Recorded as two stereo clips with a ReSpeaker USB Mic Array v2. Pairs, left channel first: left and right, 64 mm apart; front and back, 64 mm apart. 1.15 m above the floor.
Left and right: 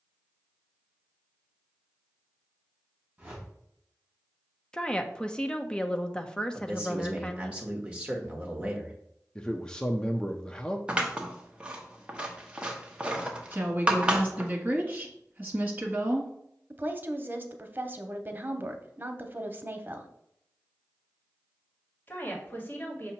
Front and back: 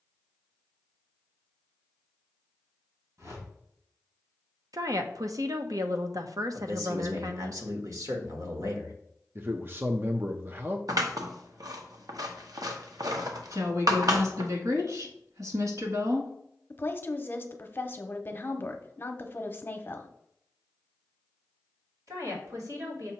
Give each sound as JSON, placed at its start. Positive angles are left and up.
{"t": 3.2, "sound": "a whoosh", "azimuth_deg": -160, "distance_m": 2.5}
{"t": 4.7, "sound": "a woman speaking", "azimuth_deg": 165, "distance_m": 0.7}
{"t": 6.5, "sound": "a man speaking", "azimuth_deg": -160, "distance_m": 1.5}
{"t": 9.3, "sound": "a man speaking", "azimuth_deg": 160, "distance_m": 0.6}
{"t": 10.9, "sound": "scissors", "azimuth_deg": -160, "distance_m": 1.0}
{"t": 13.5, "sound": "a woman speaking", "azimuth_deg": -150, "distance_m": 2.0}
{"t": 16.7, "sound": "a woman speaking", "azimuth_deg": -45, "distance_m": 0.8}
{"t": 22.1, "sound": "a woman speaking", "azimuth_deg": 150, "distance_m": 2.5}